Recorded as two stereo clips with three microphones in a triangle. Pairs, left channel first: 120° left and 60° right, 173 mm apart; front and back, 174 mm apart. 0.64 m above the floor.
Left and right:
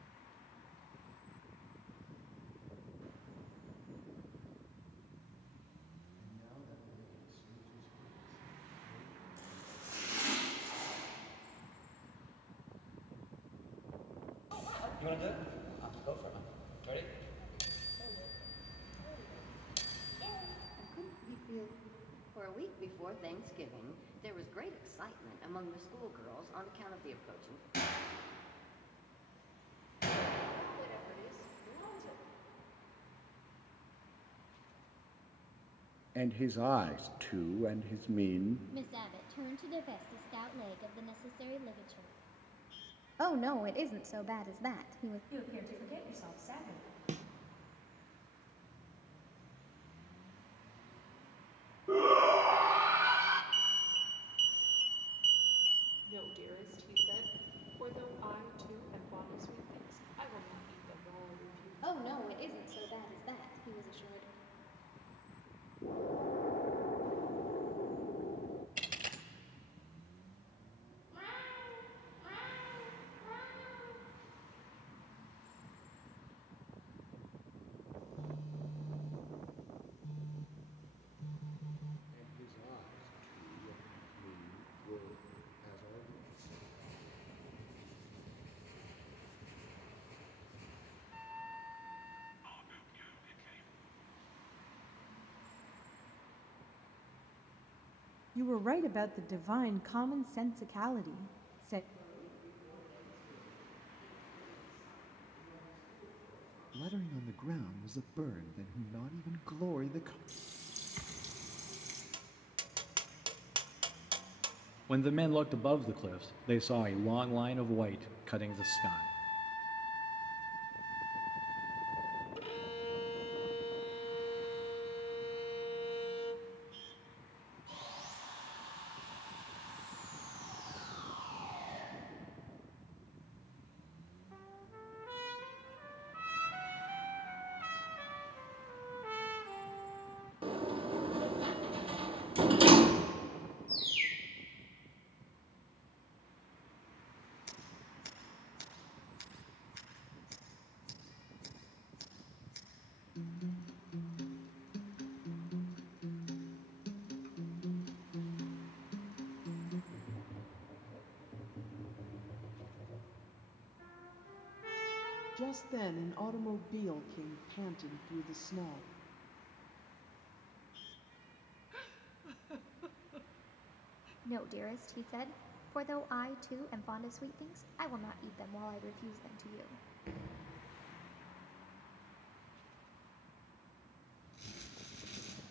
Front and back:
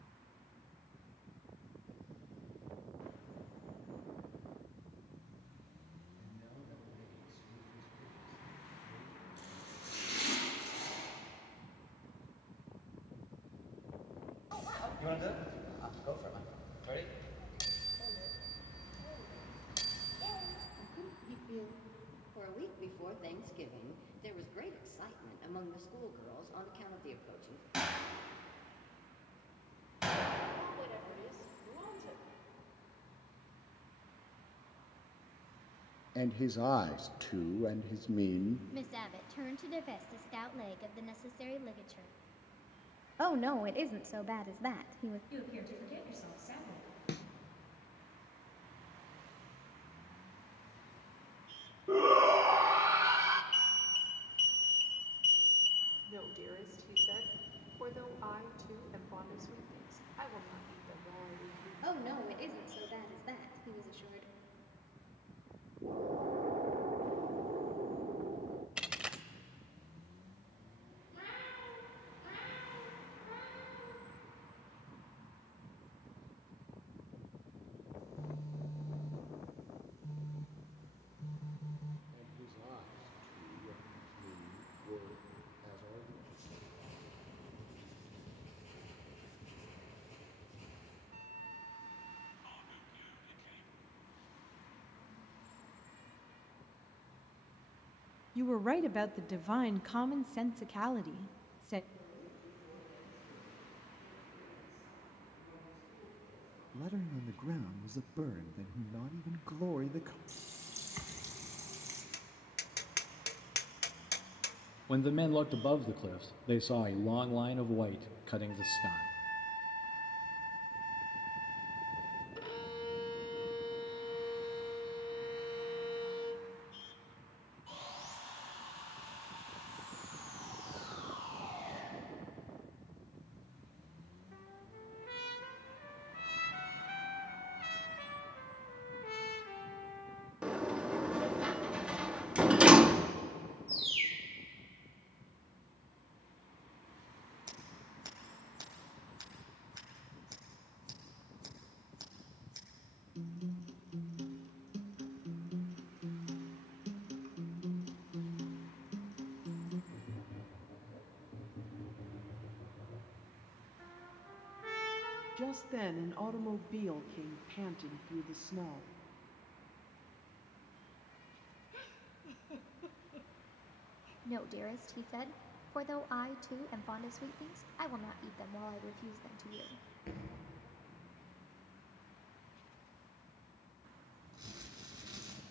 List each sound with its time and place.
6.2 s a man speaking: 10° left, 5 m; by 10.4 s 35° right, 7 m
9.4 s chopping: 15° left, 10 m
14.5 s a bicycle bell: 65° left, 2 m
20.8 s a woman speaking: 50° left, 1.8 m
22.4 s a woman speaking: 20° left, 1.7 m
27.7 s a gunshot: 95° left, 3.5 m
30.5 s a woman speaking: 135° left, 3 m
36.1 s a man speaking: straight ahead, 0.6 m
38.7 s a woman speaking: 85° right, 0.9 m
43.2 s a woman speaking: 115° right, 0.7 m
45.3 s a woman speaking: 15° left, 4 m
47.1 s a snare drum: 10° right, 0.6 m
51.9 s a shout: 120° right, 0.7 m
53.5 s an alarm: 155° left, 1.8 m
56.0 s a woman speaking: 110° right, 2 m
61.8 s a woman speaking: 170° left, 2 m
65.8 s an explosion: 145° left, 0.5 m
68.8 s a dropped coin: 95° right, 0.8 m
71.1 s a cat meowing: 20° left, 8 m
78.0 s a phone buzzing: 70° left, 1.0 m
82.1 s a man speaking: 125° left, 1.6 m
86.2 s writing: 50° right, 8 m
91.1 s a flute: 140° right, 0.6 m
92.4 s whispering: 40° left, 1.5 m
98.3 s a woman speaking: 100° right, 0.5 m
101.9 s a woman speaking: 5° right, 8 m
106.7 s a man speaking: 135° right, 0.5 m
110.3 s a running tap: 105° right, 3.5 m
112.1 s tapping: straight ahead, 0.5 m
114.9 s a man speaking: 20° left, 0.5 m
118.5 s a trumpet: 170° left, 1.1 m
122.3 s a violin: 60° left, 0.7 m
127.7 s sawing: 55° right, 9.5 m
134.3 s a trumpet: 15° left, 1.4 m
140.4 s a sliding door: 100° right, 0.6 m
143.7 s a bird: 130° left, 1.3 m
147.5 s scissors: 115° left, 4 m
153.2 s a guitar: 135° left, 1.5 m
159.9 s tapping: 30° left, 3.5 m
163.8 s a trumpet: 90° right, 6.5 m
165.4 s a woman speaking: 110° left, 0.7 m
171.7 s a giggle: 25° left, 1.1 m
174.2 s a woman speaking: 55° left, 0.8 m
180.1 s a thud: 30° right, 9.5 m
184.3 s crumpling: 115° left, 3 m